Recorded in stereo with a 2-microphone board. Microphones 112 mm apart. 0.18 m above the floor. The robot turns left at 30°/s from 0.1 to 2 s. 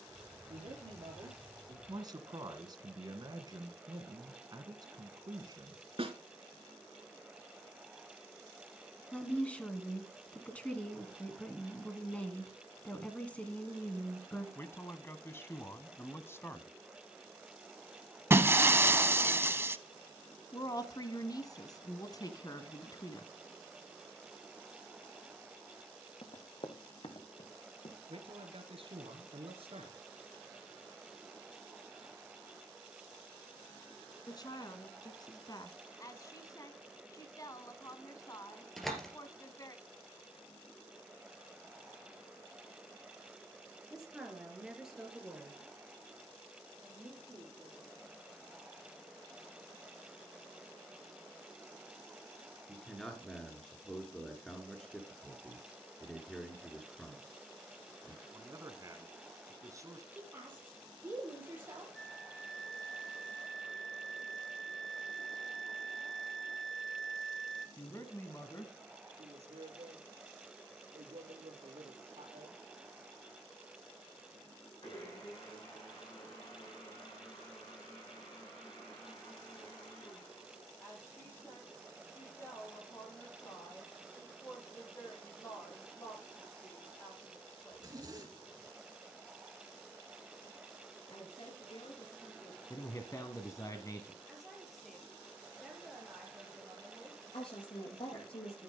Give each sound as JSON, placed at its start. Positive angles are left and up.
{"t": 0.5, "sound": "a man speaking", "azimuth_deg": -100, "distance_m": 5.5}
{"t": 1.9, "sound": "a man speaking", "side_deg": -35, "distance_m": 2.0}
{"t": 6.0, "sound": "a snare drum", "side_deg": -60, "distance_m": 1.7}
{"t": 9.1, "sound": "a woman speaking", "side_deg": 15, "distance_m": 1.8}
{"t": 14.6, "sound": "a man speaking", "side_deg": 25, "distance_m": 1.0}
{"t": 18.3, "sound": "breaking glass", "side_deg": -20, "distance_m": 0.7}
{"t": 20.5, "sound": "a woman speaking", "side_deg": 40, "distance_m": 1.3}
{"t": 26.2, "sound": "running footsteps", "side_deg": 60, "distance_m": 2.0}
{"t": 28.1, "sound": "a man speaking", "side_deg": -65, "distance_m": 3.0}
{"t": 34.3, "sound": "a woman speaking", "side_deg": 40, "distance_m": 1.5}
{"t": 36.0, "sound": "a woman speaking", "side_deg": 35, "distance_m": 1.5}
{"t": 38.8, "sound": "a door slam", "side_deg": 0, "distance_m": 3.0}
{"t": 43.9, "sound": "a woman speaking", "side_deg": -5, "distance_m": 4.0}
{"t": 46.8, "sound": "a woman speaking", "side_deg": -20, "distance_m": 6.5}
{"t": 52.7, "sound": "a man speaking", "side_deg": 5, "distance_m": 2.5}
{"t": 58.3, "sound": "a man speaking", "side_deg": -30, "distance_m": 2.0}
{"t": 60.1, "sound": "a woman speaking", "side_deg": -20, "distance_m": 5.0}
{"t": 62.0, "sound": "a flute", "side_deg": 5, "distance_m": 0.6}
{"t": 67.8, "sound": "a man speaking", "side_deg": 30, "distance_m": 1.8}
{"t": 69.2, "sound": "a woman speaking", "side_deg": -75, "distance_m": 4.0}
{"t": 74.8, "sound": "a blender", "side_deg": 45, "distance_m": 8.0}
{"t": 80.8, "sound": "a woman speaking", "side_deg": 25, "distance_m": 6.5}
{"t": 87.7, "sound": "a zipper", "side_deg": -35, "distance_m": 1.3}
{"t": 91.1, "sound": "a woman speaking", "side_deg": 60, "distance_m": 3.5}
{"t": 92.7, "sound": "a man speaking", "side_deg": 30, "distance_m": 1.2}
{"t": 94.3, "sound": "a woman speaking", "side_deg": 0, "distance_m": 4.5}
{"t": 97.3, "sound": "a woman speaking", "side_deg": 55, "distance_m": 7.0}